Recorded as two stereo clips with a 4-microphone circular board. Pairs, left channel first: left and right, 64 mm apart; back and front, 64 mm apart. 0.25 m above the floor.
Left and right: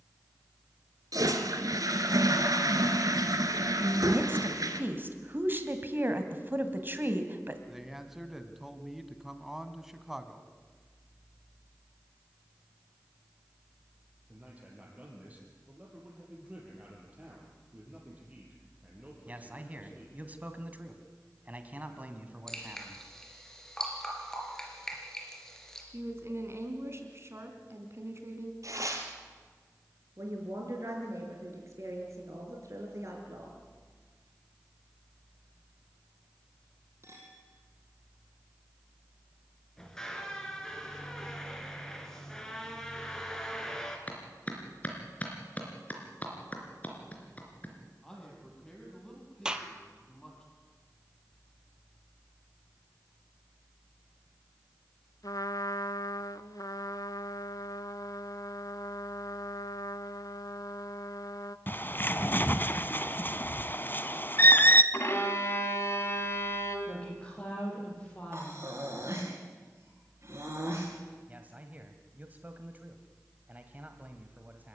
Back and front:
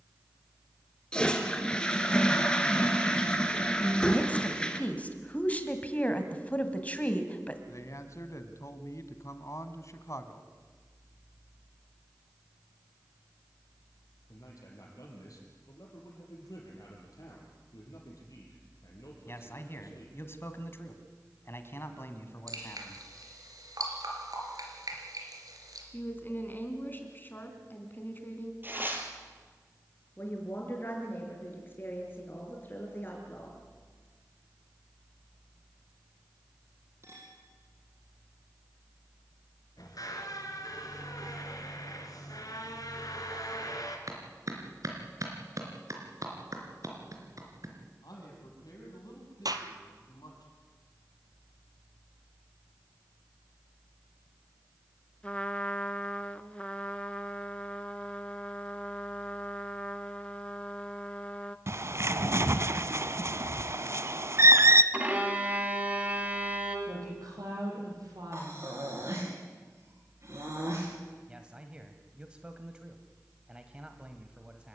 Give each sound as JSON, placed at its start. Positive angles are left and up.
{"t": 1.1, "sound": "a toilet flushing", "azimuth_deg": -105, "distance_m": 1.8}
{"t": 3.8, "sound": "a woman speaking", "azimuth_deg": -125, "distance_m": 2.0}
{"t": 7.7, "sound": "a man speaking", "azimuth_deg": -175, "distance_m": 1.7}
{"t": 14.3, "sound": "a man speaking", "azimuth_deg": -155, "distance_m": 6.5}
{"t": 19.3, "sound": "a man speaking", "azimuth_deg": -145, "distance_m": 2.0}
{"t": 22.5, "sound": "dripping", "azimuth_deg": 10, "distance_m": 4.0}
{"t": 25.9, "sound": "a woman speaking", "azimuth_deg": -130, "distance_m": 3.0}
{"t": 28.6, "sound": "tearing paper", "azimuth_deg": -60, "distance_m": 3.5}
{"t": 30.2, "sound": "a woman speaking", "azimuth_deg": -125, "distance_m": 5.5}
{"t": 37.0, "sound": "a clink", "azimuth_deg": -45, "distance_m": 7.5}
{"t": 39.8, "sound": "a squeak", "azimuth_deg": 170, "distance_m": 3.0}
{"t": 44.1, "sound": "a clap", "azimuth_deg": 25, "distance_m": 3.5}
{"t": 48.0, "sound": "a man speaking", "azimuth_deg": 170, "distance_m": 8.0}
{"t": 49.5, "sound": "a gunshot", "azimuth_deg": -10, "distance_m": 1.4}
{"t": 55.2, "sound": "a trumpet", "azimuth_deg": 105, "distance_m": 0.8}
{"t": 61.7, "sound": "a bird", "azimuth_deg": 35, "distance_m": 0.8}
{"t": 64.9, "sound": "a violin", "azimuth_deg": 60, "distance_m": 2.0}
{"t": 66.9, "sound": "a woman speaking", "azimuth_deg": 20, "distance_m": 8.5}
{"t": 68.3, "sound": "breathing", "azimuth_deg": -45, "distance_m": 7.5}
{"t": 71.3, "sound": "a man speaking", "azimuth_deg": -60, "distance_m": 1.5}